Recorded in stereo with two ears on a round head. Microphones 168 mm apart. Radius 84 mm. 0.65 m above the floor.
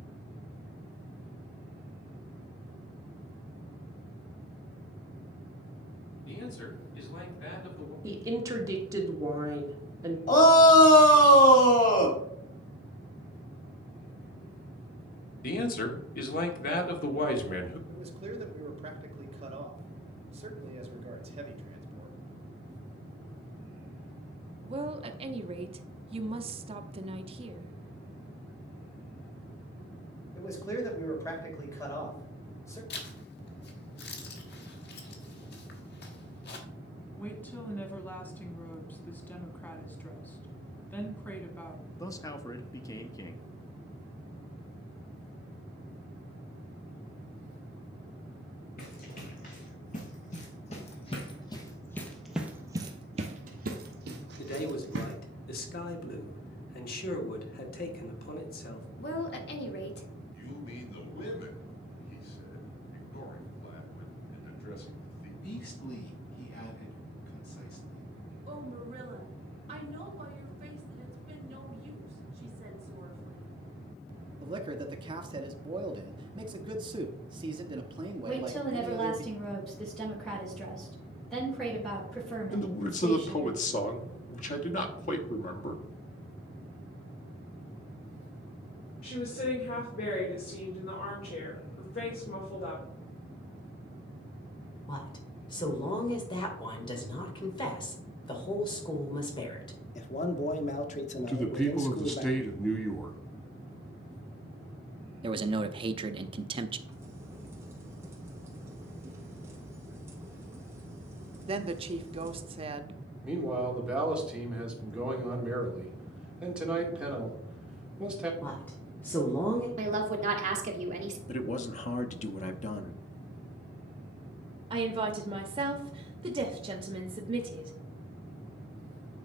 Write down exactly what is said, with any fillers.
The answer is like that of the wine. He interdicted wine. And oh! The answer is like that of the wise man who... It was clear that we were practically cut off, certainly as regards heavy transport. Well, at any rate, you must stop the night here. It was clear that we were practically cut off. Cer Wait till in everlasting robes this democrat is dressed, then prayed about. Thus Alfred became king. The day was bright, the sky blue, and Sherwood had taken upon itself. Well, at any rate. You mean the women, he said, ignoring Blackwood and addressing the thief. Beastly, he added concisely. Oh, Marilla, I know by your face that it's been no use, she said sorrowfully. The liquor that the calf's head is boiled in makes a good soup, seasoned in a plain way. Wait like till in everlasting robes this democrat is dressed, then prayed about preferment. In the words of the poet's song, which I do not quite remember. She was sitting half buried, it seemed, in the armchair, her face muffled up. What? So long as that one does not confess, the whole school must bear it. If one boy maltreats another... To the people of the state of New York. There was a note of hatred and contempt. Then the chief ghost said... Meanwhile, the ballast team has been going on merrily. And tonight, Pennell must have... What? So long... My love would not ask of you any... But it wasn't hard to do what I've done. I invited myself. The deaf gentleman submitted.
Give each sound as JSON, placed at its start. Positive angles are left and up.
{"t": 6.3, "sound": "a man speaking", "side_deg": 70, "distance_m": 4.5}
{"t": 8.0, "sound": "a woman speaking", "side_deg": -20, "distance_m": 1.6}
{"t": 10.3, "sound": "a shout", "side_deg": 45, "distance_m": 1.9}
{"t": 15.4, "sound": "a man speaking", "side_deg": 50, "distance_m": 1.3}
{"t": 17.9, "sound": "a man speaking", "side_deg": -35, "distance_m": 1.4}
{"t": 24.6, "sound": "a woman speaking", "side_deg": -30, "distance_m": 0.7}
{"t": 30.4, "sound": "a man speaking", "side_deg": 15, "distance_m": 2.5}
{"t": 32.9, "sound": "a zipper", "side_deg": 60, "distance_m": 1.4}
{"t": 37.2, "sound": "a woman speaking", "side_deg": 10, "distance_m": 1.1}
{"t": 42.0, "sound": "a man speaking", "side_deg": 20, "distance_m": 0.8}
{"t": 48.8, "sound": "running footsteps", "side_deg": 55, "distance_m": 3.5}
{"t": 54.4, "sound": "a man speaking", "side_deg": 55, "distance_m": 1.6}
{"t": 59.0, "sound": "a woman speaking", "side_deg": 60, "distance_m": 1.7}
{"t": 60.3, "sound": "a man speaking", "side_deg": 55, "distance_m": 2.0}
{"t": 65.4, "sound": "a man speaking", "side_deg": 60, "distance_m": 3.5}
{"t": 68.5, "sound": "a woman speaking", "side_deg": -35, "distance_m": 3.0}
{"t": 74.4, "sound": "a man speaking", "side_deg": -25, "distance_m": 1.1}
{"t": 78.2, "sound": "a woman speaking", "side_deg": 0, "distance_m": 2.5}
{"t": 82.5, "sound": "a man speaking", "side_deg": 40, "distance_m": 1.1}
{"t": 89.0, "sound": "a woman speaking", "side_deg": 55, "distance_m": 2.0}
{"t": 94.9, "sound": "a woman speaking", "side_deg": 25, "distance_m": 2.0}
{"t": 100.0, "sound": "a man speaking", "side_deg": 40, "distance_m": 0.9}
{"t": 101.3, "sound": "a man speaking", "side_deg": 10, "distance_m": 1.1}
{"t": 105.2, "sound": "a man speaking", "side_deg": -30, "distance_m": 0.5}
{"t": 106.9, "sound": "a crack", "side_deg": -15, "distance_m": 2.5}
{"t": 111.5, "sound": "a woman speaking", "side_deg": -30, "distance_m": 0.6}
{"t": 113.2, "sound": "a man speaking", "side_deg": -5, "distance_m": 2.0}
{"t": 118.4, "sound": "a woman speaking", "side_deg": 10, "distance_m": 1.2}
{"t": 119.8, "sound": "a woman speaking", "side_deg": -40, "distance_m": 1.9}
{"t": 121.3, "sound": "a man speaking", "side_deg": 40, "distance_m": 0.7}
{"t": 124.7, "sound": "a woman speaking", "side_deg": -30, "distance_m": 1.0}